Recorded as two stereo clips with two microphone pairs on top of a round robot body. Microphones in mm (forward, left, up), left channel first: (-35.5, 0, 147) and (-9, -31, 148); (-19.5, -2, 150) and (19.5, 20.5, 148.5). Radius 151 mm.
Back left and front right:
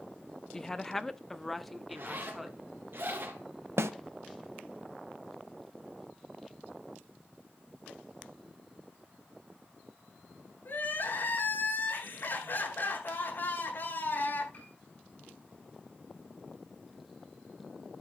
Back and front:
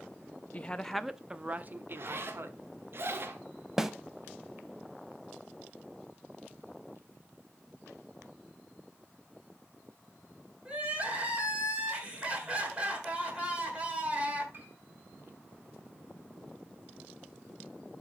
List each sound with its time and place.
0.5 s a woman speaking: 165° right, 1.4 m; by 2.6 s 40° left, 2.5 m
1.9 s a zipper: 10° right, 1.6 m
3.8 s a snare drum: 55° right, 1.0 m
10.7 s crying: 95° left, 8.5 m
14.5 s a piano: 75° left, 6 m